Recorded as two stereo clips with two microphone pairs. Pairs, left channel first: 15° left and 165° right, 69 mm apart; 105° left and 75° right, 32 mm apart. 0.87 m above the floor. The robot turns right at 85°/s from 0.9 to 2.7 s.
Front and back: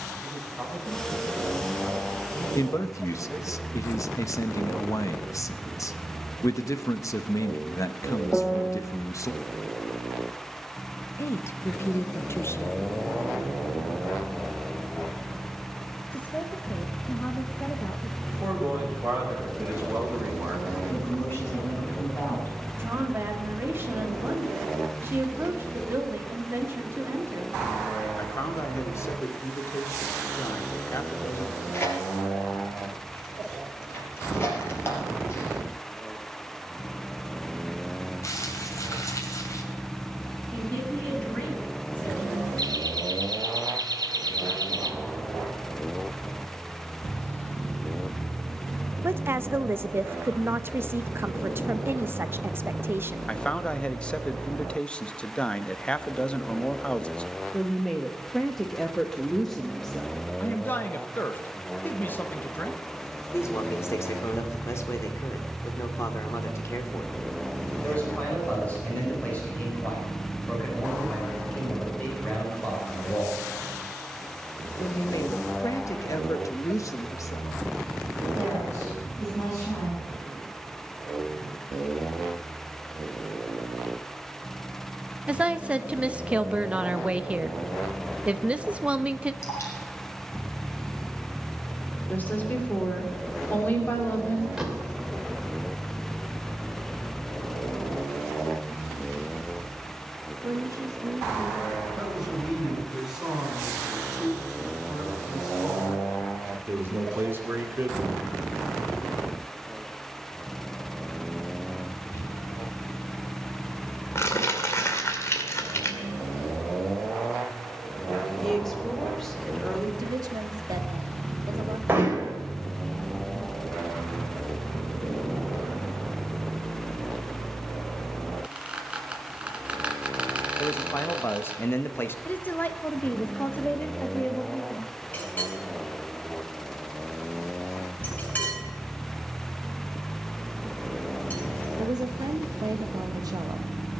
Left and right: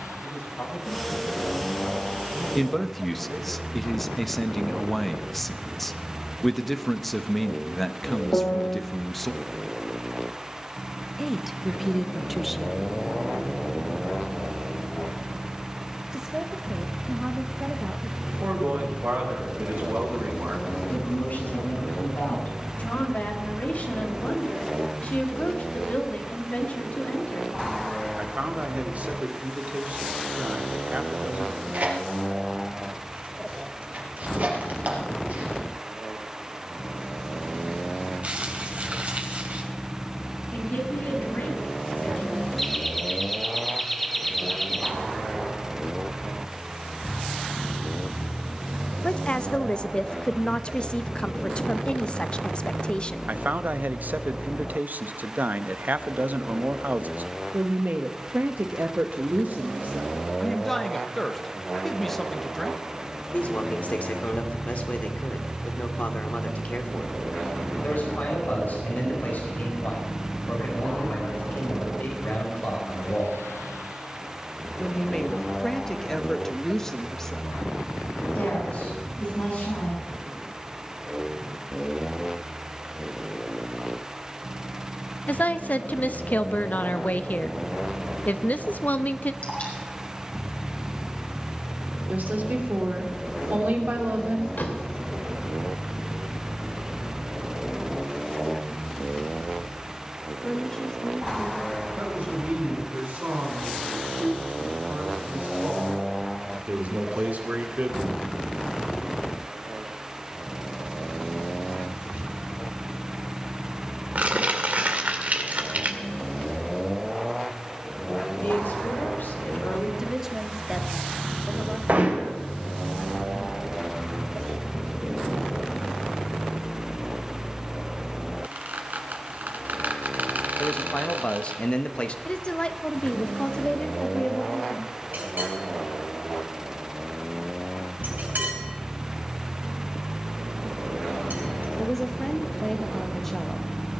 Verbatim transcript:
In both uses, it is a sending away sense, with the difference of meaning that comes from a differing source. Eight, repeated Bertuccio. Despite the faith, Muhammad set about it. Before going farther, it is well to remark that emotions are never without. Drawn by admiration and wonder, she approached the building and ventured to enter. I found I had accepted invitations to dine after the conference. But as Elizabeth could not receive comfort from any such expectation, I found I had accepted invitations to dine at half a dozen or more houses. Though he made a frantic effort to loosen himself. I am dying of thirst. Give me something to drink. These walking sticks had grown up the best way they could, with no father or mother to care for them. There was a pile of bugs, and then the place became quiet, for I could no longer find the clicking of a big round clock on the wall. Then he made a frantic effort to loosen himself. Yes, with my child. As I said to Miss Kilburn on our way here, if Missus Wilmington... Just as before, only if I love him. What did you say? That was a meeting of his song. There was no place where he could be. The explorers hurried to its men's bedroom from the rock. There was a final buzz, and then the place... It is delightful to be with cultivated, agreeable people. There was a friend who played upon the cello.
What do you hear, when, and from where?
0.2 s a man speaking: 115° left, 5 m; by 3.5 s 90° right, 5 m
2.5 s a man speaking: 10° left, 0.8 m; by 9.3 s 20° left, 0.8 m
8.3 s a piano: 95° left, 1.0 m
11.2 s a woman speaking: 5° left, 0.6 m
16.1 s a woman speaking: 20° right, 0.9 m
18.2 s a man speaking: 100° right, 5 m
20.9 s a man speaking: 75° left, 7 m
22.7 s a woman speaking: 140° left, 2.5 m
28.2 s a man speaking: 30° right, 1.8 m
31.7 s tearing paper: 40° right, 3.5 m
38.2 s crumpling: 25° right, 3 m
40.5 s a woman speaking: 85° left, 6.5 m
42.6 s laughter: 170° right, 1.5 m
49.0 s a woman speaking: 155° left, 0.6 m
53.3 s a man speaking: 60° right, 0.7 m
57.5 s a woman speaking: 70° right, 0.9 m
60.4 s a man speaking: 30° left, 1.0 m
63.3 s a man speaking: 65° left, 1.9 m
67.8 s a man speaking: 85° left, 4.5 m
74.8 s a woman speaking: 30° left, 1.2 m
78.3 s a woman speaking: 80° left, 6.5 m
85.3 s a woman speaking: 125° left, 0.8 m
89.4 s dripping: 60° left, 4.5 m
92.1 s a woman speaking: 50° right, 3 m
94.6 s a door slam: 115° left, 3 m
100.4 s a woman speaking: 175° left, 1.4 m
102.0 s a man speaking: 85° right, 4 m
106.7 s a man speaking: 110° right, 2 m
112.1 s crumpling: 35° right, 2.0 m
118.4 s a woman speaking: 100° left, 3 m
120.0 s a woman speaking: 150° right, 1.5 m
121.9 s hammering: 105° right, 3 m
128.4 s a squeak: 95° right, 1.8 m
130.6 s a man speaking: 60° left, 0.9 m
132.2 s a woman speaking: 65° left, 1.1 m
135.1 s a clink: 50° right, 6.5 m
141.8 s a woman speaking: 175° right, 0.6 m